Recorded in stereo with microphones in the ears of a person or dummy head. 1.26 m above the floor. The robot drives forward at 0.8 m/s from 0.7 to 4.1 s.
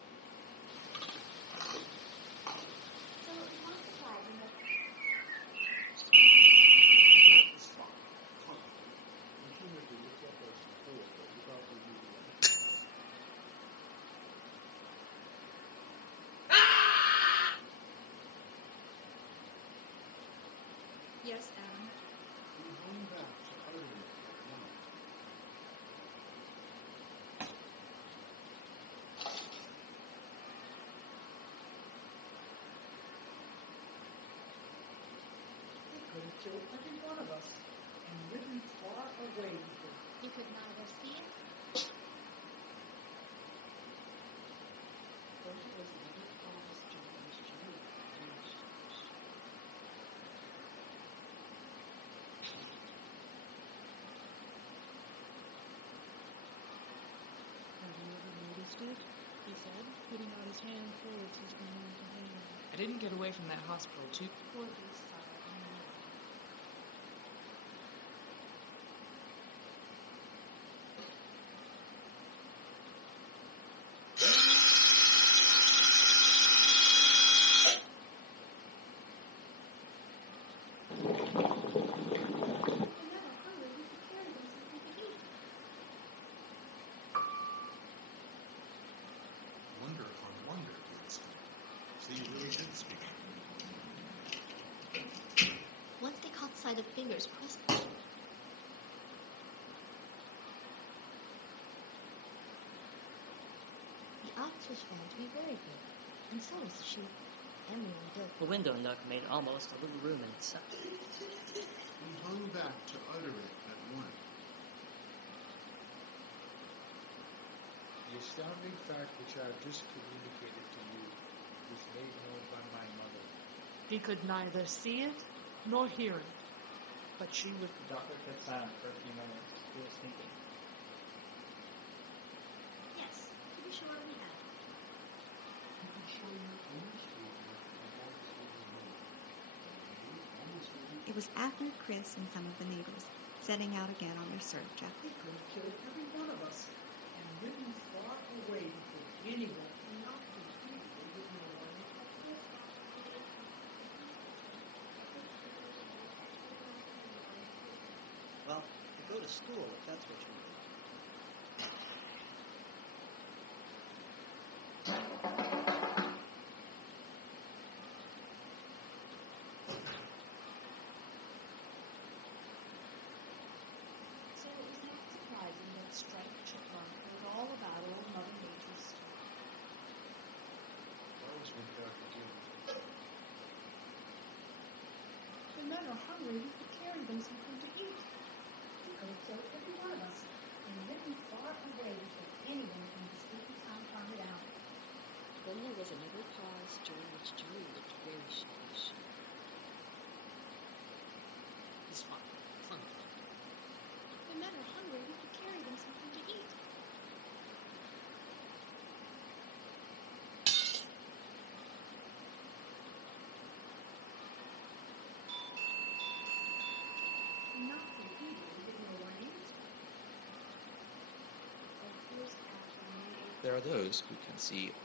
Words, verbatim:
Yes, Adam. We're going back to earlier It could have killed every one of us and ridden far away with it. You could neither see it. But it was never promised to reach to you. He said, putting out his hand towards his removed hand. I didn't get away from that hospital too. Poor Lisa. Once they caught sight of fingers pressed. The ox was found to be very good, and so was the sheep. Emily built the window nook made almost a little room inside. We hung back to utter it at once. The astounding fact which I have just communicated to you was made known by my mother. He could neither see it nor hear it, but she would. The doctor kept silent for a few moments. He was thinking. Yes, to be sure we have. He could show you almost everything of all this was remote. Almost everything. It was Abner, Chris, and some of the neighbors setting out again on their search. He could have killed every one of us and ridden far away before anyone and not conceivably with no one. Well, to go to school, if that's what you mean. So it was not surprising that Striped Chipmunk heard all about Old Mother Nature's story. It's always been dark again. The men are hungry. We could carry them something to eat. He could have killed every one of us and ridden far away before anyone from the sleepy town found it out. Then there was another pause during which Jerry looked very sheepish. His father clung to him. The men are hungry. We could carry them something to eat. Not repeatedly, but no one answered. So here's after me. There are those who can see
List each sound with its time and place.
0.9 s chewing: 25° left (ahead or behind), 1.4 m; by 2.7 s 10° left (ahead or behind), 2.5 m
3.2 s a woman speaking: centre (ahead or behind), 2.5 m
4.6 s a bird: 45° right (ahead or behind), 2 m
6.1 s an alarm: 10° right (ahead or behind), 0.6 m
7.5 s a man speaking: 55° right (ahead or behind), 2.5 m
9.4 s a man speaking: 10° right (ahead or behind), 1.1 m
12.4 s a bell: 20° left (ahead or behind), 0.5 m
16.5 s a scream: 45° left (ahead or behind), 0.7 m
21.2 s a woman speaking: 45° left (ahead or behind), 0.8 m
22.6 s a man speaking: 40° left (ahead or behind), 2.5 m
27.4 s a thud: 10° right (ahead or behind), 1.0 m
29.2 s a drawer: 30° left (ahead or behind), 1.7 m
35.9 s a woman speaking: 10° left (ahead or behind), 4 m
40.2 s a woman speaking: 25° right (ahead or behind), 1.3 m
41.8 s a snare drum: 25° left (ahead or behind), 1.6 m
45.4 s a woman speaking: 40° left (ahead or behind), 5 m
52.4 s an explosion: 5° left (ahead or behind), 5 m
57.8 s a woman speaking: 30° right (ahead or behind), 0.5 m
62.7 s a woman speaking: 70° left (ahead or behind), 0.7 m
64.4 s a woman speaking: centre (ahead or behind), 1.2 m
71.0 s a snare drum: 50° left (ahead or behind), 1.9 m
74.2 s a drill: 20° left (ahead or behind), 4.5 m
80.9 s boiling: 30° left (ahead or behind), 0.8 m
83.0 s a woman speaking: 35° left (ahead or behind), 2 m
87.1 s a piano: 65° right (ahead or behind), 1.2 m
89.7 s a man speaking: 60° right (ahead or behind), 1.1 m
92.2 s keys jangling: 45° left (ahead or behind), 1.1 m
96.0 s a woman speaking: 75° left (ahead or behind), 1.2 m
97.7 s a thud: 20° left (ahead or behind), 4 m
104.2 s a woman speaking: 65° left (ahead or behind), 0.9 m
108.4 s a man speaking: 80° right, 0.6 m
110.7 s a splash: 20° right (ahead or behind), 2.5 m
112.0 s a man speaking: 70° left (ahead or behind), 1.5 m
118.0 s a man speaking: 55° left (ahead or behind), 1.1 m
123.9 s a woman speaking: 60° right (ahead or behind), 0.7 m
127.8 s a man speaking: 25° left (ahead or behind), 1.4 m
132.9 s a woman speaking: 70° left (ahead or behind), 1.1 m
135.8 s a man speaking: 25° left (ahead or behind), 7 m
141.1 s a woman speaking: 75° left (ahead or behind), 0.5 m
145.0 s a woman speaking: 65° left (ahead or behind), 2.5 m
149.8 s a woman speaking: 25° left (ahead or behind), 6.5 m
151.9 s a woman speaking: 30° left (ahead or behind), 4.5 m
158.4 s a man speaking: 40° right (ahead or behind), 0.9 m
161.6 s an explosion: 15° left (ahead or behind), 5.5 m
164.8 s knocking: 15° left (ahead or behind), 0.6 m
169.7 s a whoosh: 20° left (ahead or behind), 5.5 m
174.4 s a woman speaking: 45° right (ahead or behind), 1.5 m
181.2 s a man speaking: 30° right (ahead or behind), 2.5 m
182.7 s a cowbell: 40° right (ahead or behind), 3 m
185.6 s a woman speaking: 20° left (ahead or behind), 1.8 m
188.8 s a woman speaking: 20° left (ahead or behind), 5.5 m
195.4 s a woman speaking: 30° left (ahead or behind), 0.6 m
201.9 s a man speaking: 65° left (ahead or behind), 1.0 m
204.3 s a woman speaking: 45° left (ahead or behind), 0.7 m
210.5 s dishes clattering: 35° right (ahead or behind), 0.6 m
215.3 s a doorbell: 65° right (ahead or behind), 1.2 m
217.5 s a woman speaking: 55° right (ahead or behind), 1.7 m
221.8 s a woman speaking: 45° left (ahead or behind), 2.5 m
223.4 s a man speaking: 55° left (ahead or behind), 0.6 m